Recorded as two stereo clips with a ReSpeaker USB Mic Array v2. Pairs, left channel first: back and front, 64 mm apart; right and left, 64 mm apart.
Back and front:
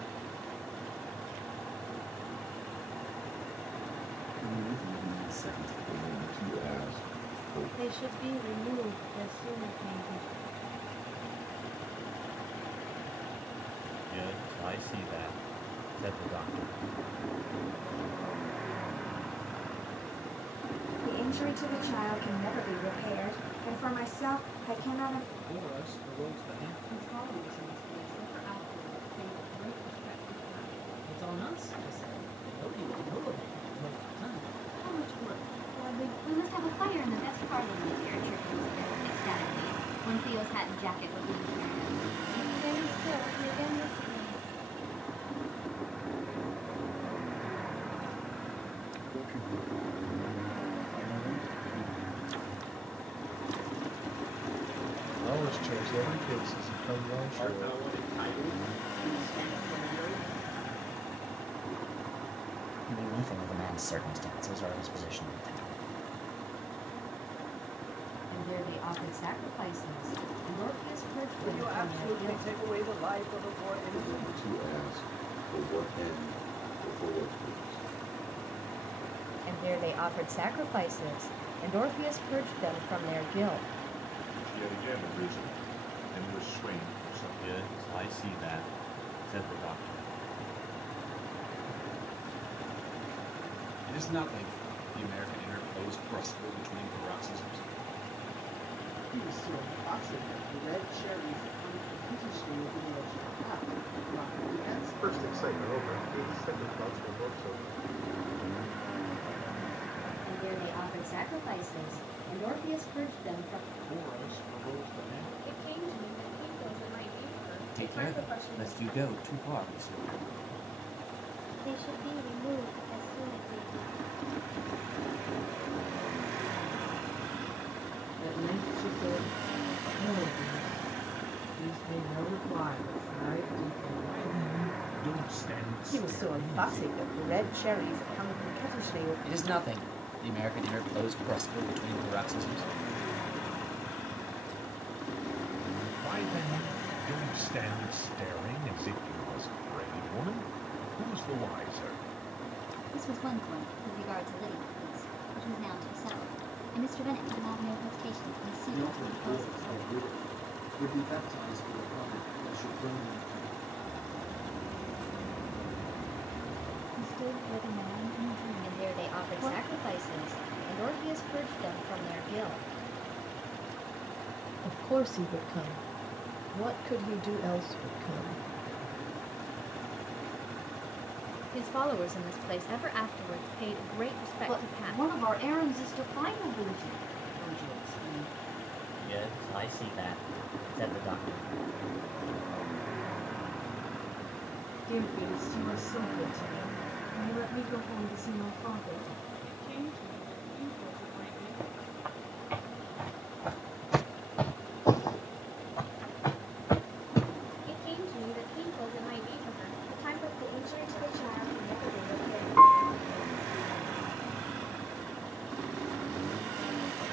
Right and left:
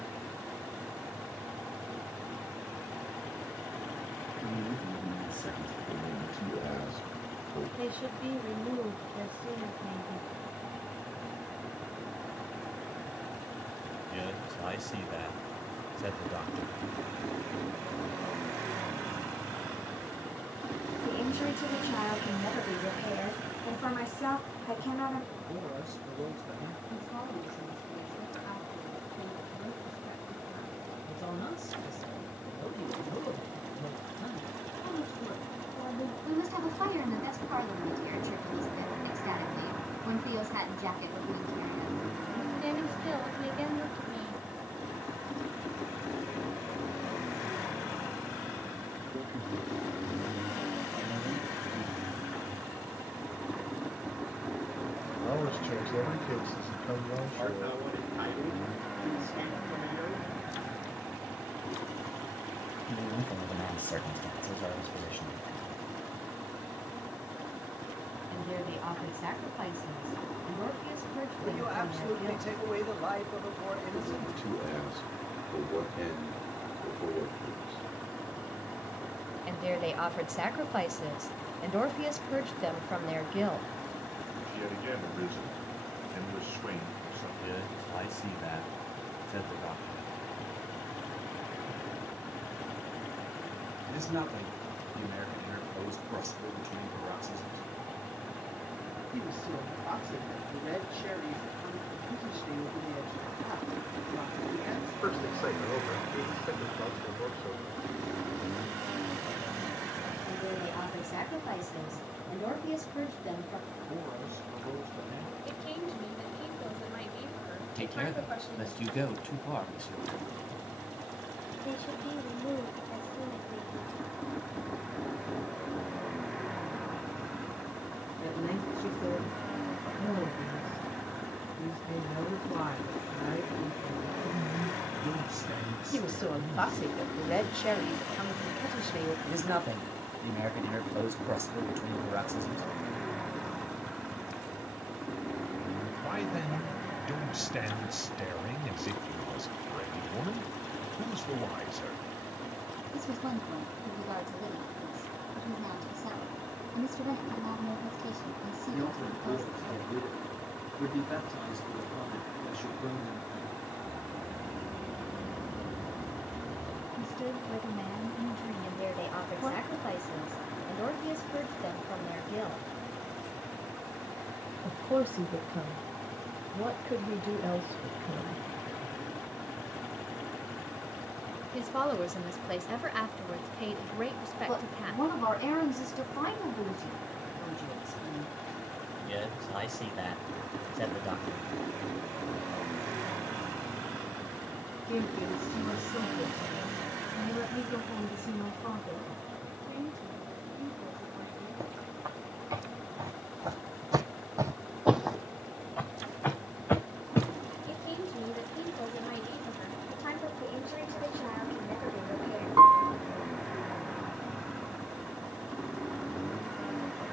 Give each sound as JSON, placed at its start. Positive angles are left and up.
{"t": 4.4, "sound": "a man speaking", "azimuth_deg": -15, "distance_m": 3.5}
{"t": 5.9, "sound": "a man speaking", "azimuth_deg": -120, "distance_m": 5.0}
{"t": 7.8, "sound": "a woman speaking", "azimuth_deg": 50, "distance_m": 1.1}
{"t": 14.1, "sound": "a man speaking", "azimuth_deg": 10, "distance_m": 0.9}
{"t": 21.1, "sound": "a woman speaking", "azimuth_deg": -140, "distance_m": 4.0}
{"t": 25.3, "sound": "a man speaking", "azimuth_deg": 100, "distance_m": 3.0}
{"t": 26.9, "sound": "a woman speaking", "azimuth_deg": -125, "distance_m": 4.0}
{"t": 31.1, "sound": "a man speaking", "azimuth_deg": -100, "distance_m": 3.0}
{"t": 34.8, "sound": "a woman speaking", "azimuth_deg": -100, "distance_m": 2.5}
{"t": 36.2, "sound": "a woman speaking", "azimuth_deg": 125, "distance_m": 2.5}
{"t": 42.6, "sound": "a woman speaking", "azimuth_deg": 25, "distance_m": 1.4}
{"t": 49.1, "sound": "a man speaking", "azimuth_deg": 80, "distance_m": 3.0}
{"t": 55.2, "sound": "a man speaking", "azimuth_deg": -100, "distance_m": 1.3}
{"t": 57.4, "sound": "a man speaking", "azimuth_deg": 145, "distance_m": 4.0}
{"t": 62.9, "sound": "a man speaking", "azimuth_deg": -95, "distance_m": 1.3}
{"t": 68.3, "sound": "a woman speaking", "azimuth_deg": 150, "distance_m": 2.0}
{"t": 71.4, "sound": "a man speaking", "azimuth_deg": 10, "distance_m": 1.6}
{"t": 73.9, "sound": "a man speaking", "azimuth_deg": 180, "distance_m": 5.0}
{"t": 79.5, "sound": "a woman speaking", "azimuth_deg": 10, "distance_m": 1.1}
{"t": 84.5, "sound": "a man speaking", "azimuth_deg": 145, "distance_m": 3.0}
{"t": 87.4, "sound": "a man speaking", "azimuth_deg": -115, "distance_m": 2.0}
{"t": 93.9, "sound": "a man speaking", "azimuth_deg": 100, "distance_m": 2.0}
{"t": 99.1, "sound": "a woman speaking", "azimuth_deg": 160, "distance_m": 5.0}
{"t": 105.0, "sound": "a man speaking", "azimuth_deg": -25, "distance_m": 3.5}
{"t": 110.2, "sound": "a woman speaking", "azimuth_deg": -125, "distance_m": 5.5}
{"t": 113.7, "sound": "a man speaking", "azimuth_deg": 125, "distance_m": 1.8}
{"t": 115.5, "sound": "a woman speaking", "azimuth_deg": -160, "distance_m": 1.7}
{"t": 117.8, "sound": "a man speaking", "azimuth_deg": -160, "distance_m": 1.4}
{"t": 121.6, "sound": "a woman speaking", "azimuth_deg": -45, "distance_m": 1.2}
{"t": 128.2, "sound": "a woman speaking", "azimuth_deg": -150, "distance_m": 4.5}
{"t": 134.0, "sound": "a man speaking", "azimuth_deg": 70, "distance_m": 3.5}
{"t": 135.9, "sound": "a woman speaking", "azimuth_deg": -25, "distance_m": 1.2}
{"t": 139.2, "sound": "a man speaking", "azimuth_deg": 75, "distance_m": 1.2}
{"t": 146.0, "sound": "a man speaking", "azimuth_deg": 10, "distance_m": 0.9}
{"t": 152.9, "sound": "a woman speaking", "azimuth_deg": 85, "distance_m": 3.0}
{"t": 158.7, "sound": "a man speaking", "azimuth_deg": -170, "distance_m": 4.0}
{"t": 163.8, "sound": "a sliding door", "azimuth_deg": 175, "distance_m": 5.5}
{"t": 167.0, "sound": "a woman speaking", "azimuth_deg": -5, "distance_m": 2.5}
{"t": 168.6, "sound": "a woman speaking", "azimuth_deg": -95, "distance_m": 1.2}
{"t": 174.6, "sound": "a woman speaking", "azimuth_deg": 75, "distance_m": 1.0}
{"t": 181.5, "sound": "a woman speaking", "azimuth_deg": 155, "distance_m": 0.9}
{"t": 184.5, "sound": "a woman speaking", "azimuth_deg": -115, "distance_m": 3.0}
{"t": 189.1, "sound": "a man speaking", "azimuth_deg": -170, "distance_m": 1.4}
{"t": 194.9, "sound": "a woman speaking", "azimuth_deg": -140, "distance_m": 3.0}
{"t": 199.4, "sound": "a woman speaking", "azimuth_deg": 95, "distance_m": 2.5}
{"t": 201.6, "sound": "footsteps", "azimuth_deg": 60, "distance_m": 2.5}
{"t": 207.7, "sound": "a woman speaking", "azimuth_deg": -125, "distance_m": 2.5}
{"t": 210.4, "sound": "a woman speaking", "azimuth_deg": 155, "distance_m": 4.5}
{"t": 212.6, "sound": "a piano", "azimuth_deg": 100, "distance_m": 0.6}